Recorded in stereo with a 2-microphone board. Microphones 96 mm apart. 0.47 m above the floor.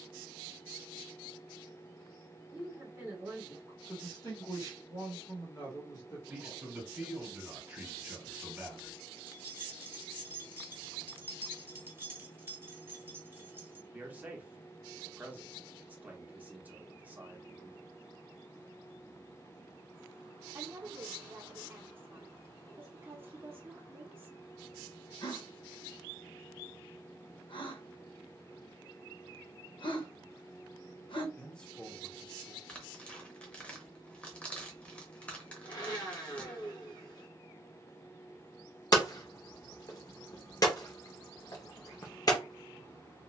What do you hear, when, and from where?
2.5 s a woman speaking: 25° right (ahead or behind), 1.4 m
3.9 s a man speaking: 40° left (ahead or behind), 1.2 m
6.3 s a man speaking: 15° right (ahead or behind), 2 m
9.3 s keys jangling: 25° right (ahead or behind), 0.8 m
13.9 s a man speaking: 20° right (ahead or behind), 0.8 m
20.5 s a woman speaking: 25° right (ahead or behind), 0.8 m
25.2 s a gasp: 60° left (ahead or behind), 0.6 m
31.4 s a man speaking: 10° left (ahead or behind), 0.8 m
32.7 s tearing paper: 15° left (ahead or behind), 0.8 m
35.6 s a blender: 45° left (ahead or behind), 1.5 m
38.9 s hammering: 40° left (ahead or behind), 0.7 m